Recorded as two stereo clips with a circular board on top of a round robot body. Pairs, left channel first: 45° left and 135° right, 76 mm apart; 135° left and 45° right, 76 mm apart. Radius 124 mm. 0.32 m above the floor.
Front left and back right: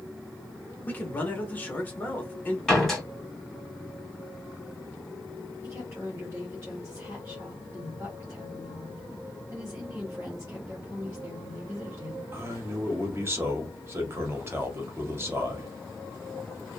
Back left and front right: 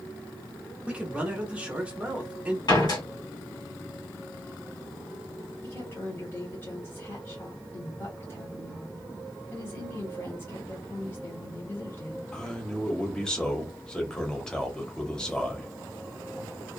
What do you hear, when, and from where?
0.9 s a man speaking: 10° left, 1.1 m
2.7 s a door slam: 130° left, 1.7 m
5.6 s a woman speaking: 175° left, 1.2 m
12.3 s a man speaking: 155° right, 1.1 m